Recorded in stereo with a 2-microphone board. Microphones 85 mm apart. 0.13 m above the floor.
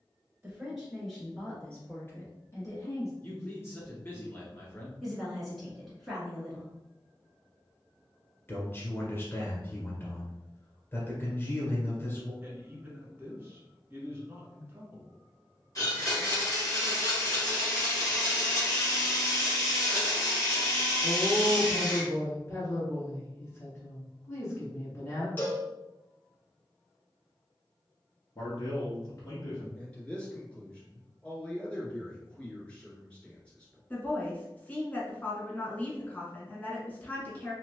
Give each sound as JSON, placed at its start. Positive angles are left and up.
{"t": 0.4, "sound": "a woman speaking", "side_deg": -10, "distance_m": 1.6}
{"t": 3.2, "sound": "a man speaking", "side_deg": 25, "distance_m": 1.5}
{"t": 5.0, "sound": "a woman speaking", "side_deg": 0, "distance_m": 1.1}
{"t": 8.5, "sound": "a man speaking", "side_deg": 25, "distance_m": 1.8}
{"t": 12.4, "sound": "a man speaking", "side_deg": -25, "distance_m": 1.5}
{"t": 15.8, "sound": "a blender", "side_deg": 40, "distance_m": 1.6}
{"t": 21.0, "sound": "a woman speaking", "side_deg": 30, "distance_m": 1.9}
{"t": 25.4, "sound": "a cowbell", "side_deg": 20, "distance_m": 1.6}
{"t": 28.4, "sound": "a man speaking", "side_deg": 40, "distance_m": 1.4}
{"t": 29.8, "sound": "a man speaking", "side_deg": 15, "distance_m": 1.7}
{"t": 33.9, "sound": "a woman speaking", "side_deg": 20, "distance_m": 1.0}